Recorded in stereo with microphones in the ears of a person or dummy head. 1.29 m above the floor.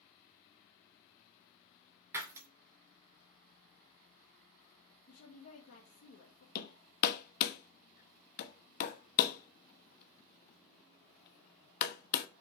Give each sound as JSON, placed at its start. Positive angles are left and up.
{"t": 2.1, "sound": "breaking glass", "side_deg": -15, "distance_m": 2.0}
{"t": 5.1, "sound": "a woman speaking", "side_deg": 50, "distance_m": 1.5}
{"t": 6.5, "sound": "hammering", "side_deg": 50, "distance_m": 0.9}